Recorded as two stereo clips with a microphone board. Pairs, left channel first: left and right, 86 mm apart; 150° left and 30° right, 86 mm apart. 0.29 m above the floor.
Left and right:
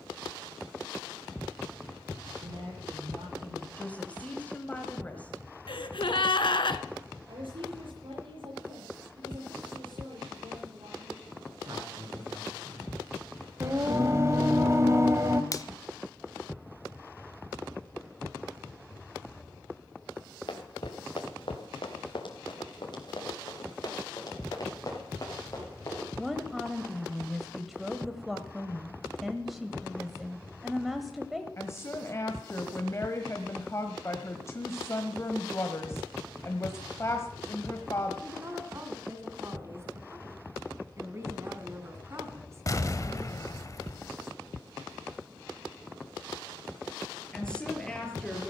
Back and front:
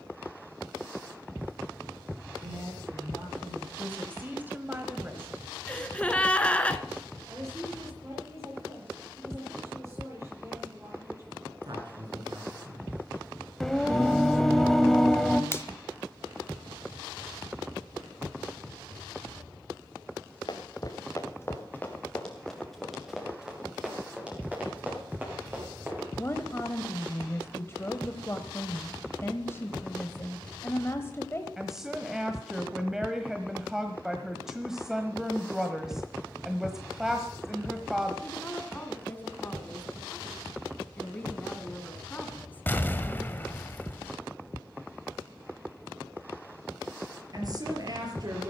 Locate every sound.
2.4 s a woman speaking: 80° right, 8.5 m
3.8 s a woman speaking: 25° left, 1.9 m
5.7 s a gasp: 75° left, 1.0 m
7.3 s a woman speaking: 90° right, 9 m
11.6 s a woman speaking: 55° right, 4.5 m
13.6 s singing: 125° right, 1.0 m
15.5 s a finger snap: 100° left, 0.9 m
20.5 s running footsteps: 115° left, 2.5 m; by 26.1 s 40° left, 8 m
26.2 s a woman speaking: straight behind, 1.1 m
31.6 s a woman speaking: 55° left, 1.3 m
38.2 s a woman speaking: 140° right, 3 m
42.7 s an explosion: 95° left, 1.1 m
47.3 s a woman speaking: 10° left, 4.5 m